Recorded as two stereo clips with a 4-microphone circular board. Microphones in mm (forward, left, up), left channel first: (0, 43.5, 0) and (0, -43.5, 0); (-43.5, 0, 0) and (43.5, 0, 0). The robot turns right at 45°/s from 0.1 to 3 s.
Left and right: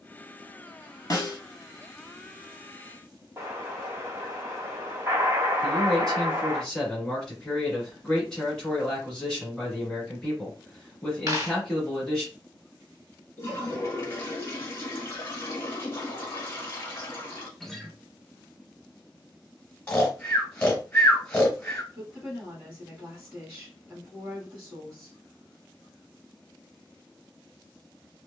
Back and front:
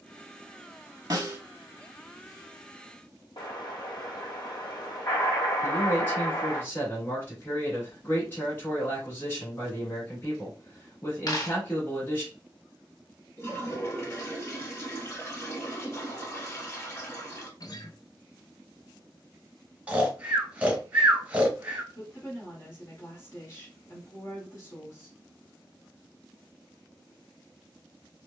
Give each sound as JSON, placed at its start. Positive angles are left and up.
{"t": 1.1, "sound": "a snare drum", "azimuth_deg": 50, "distance_m": 1.2}
{"t": 3.4, "sound": "an explosion", "azimuth_deg": -150, "distance_m": 1.2}
{"t": 5.6, "sound": "a man speaking", "azimuth_deg": 165, "distance_m": 1.6}
{"t": 11.3, "sound": "a dropped coin", "azimuth_deg": -140, "distance_m": 1.1}
{"t": 13.4, "sound": "a toilet flushing", "azimuth_deg": 135, "distance_m": 1.1}
{"t": 17.6, "sound": "a guitar", "azimuth_deg": 175, "distance_m": 0.5}
{"t": 19.9, "sound": "snoring", "azimuth_deg": 45, "distance_m": 1.2}
{"t": 21.9, "sound": "a woman speaking", "azimuth_deg": -150, "distance_m": 1.5}